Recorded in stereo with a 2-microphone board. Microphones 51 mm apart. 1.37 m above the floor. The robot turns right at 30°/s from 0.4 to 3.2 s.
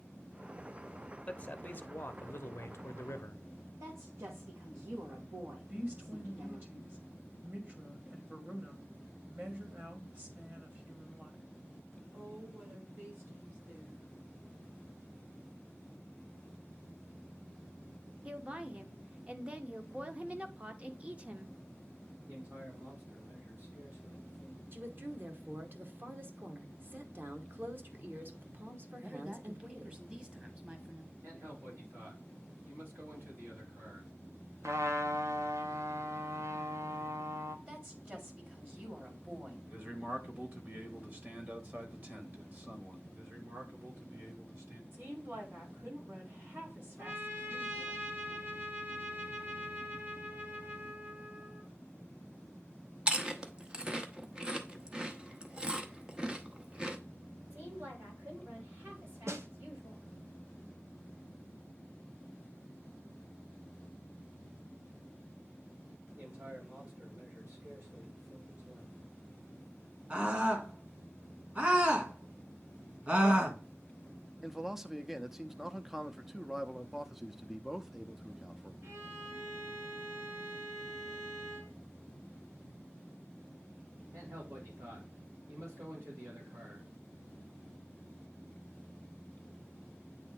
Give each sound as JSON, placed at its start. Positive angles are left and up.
{"t": 1.3, "sound": "a man speaking", "azimuth_deg": 30, "distance_m": 0.5}
{"t": 3.8, "sound": "a woman speaking", "side_deg": -75, "distance_m": 1.4}
{"t": 5.7, "sound": "a woman speaking", "side_deg": -35, "distance_m": 1.7}
{"t": 12.1, "sound": "a woman speaking", "side_deg": -55, "distance_m": 4.0}
{"t": 18.2, "sound": "a woman speaking", "side_deg": -25, "distance_m": 0.8}
{"t": 22.3, "sound": "a man speaking", "side_deg": -55, "distance_m": 4.0}
{"t": 24.7, "sound": "a woman speaking", "side_deg": -45, "distance_m": 1.0}
{"t": 29.0, "sound": "a woman speaking", "side_deg": -25, "distance_m": 1.3}
{"t": 31.2, "sound": "a man speaking", "side_deg": -55, "distance_m": 5.0}
{"t": 34.6, "sound": "a trumpet", "side_deg": -70, "distance_m": 0.7}
{"t": 37.7, "sound": "a woman speaking", "side_deg": -35, "distance_m": 1.7}
{"t": 39.7, "sound": "a man speaking", "side_deg": -35, "distance_m": 1.7}
{"t": 43.1, "sound": "a man speaking", "side_deg": -55, "distance_m": 2.0}
{"t": 44.9, "sound": "a woman speaking", "side_deg": -50, "distance_m": 3.0}
{"t": 47.0, "sound": "a trumpet", "side_deg": -40, "distance_m": 1.6}
{"t": 53.1, "sound": "chewing", "side_deg": -20, "distance_m": 0.8}
{"t": 57.5, "sound": "a woman speaking", "side_deg": -55, "distance_m": 6.0}
{"t": 59.3, "sound": "a snare drum", "side_deg": -65, "distance_m": 0.8}
{"t": 66.2, "sound": "a man speaking", "side_deg": -55, "distance_m": 5.0}
{"t": 70.1, "sound": "a scream", "side_deg": -30, "distance_m": 1.9}
{"t": 74.4, "sound": "a man speaking", "side_deg": -5, "distance_m": 0.5}
{"t": 78.8, "sound": "a violin", "side_deg": -60, "distance_m": 1.4}
{"t": 84.1, "sound": "a man speaking", "side_deg": -85, "distance_m": 1.4}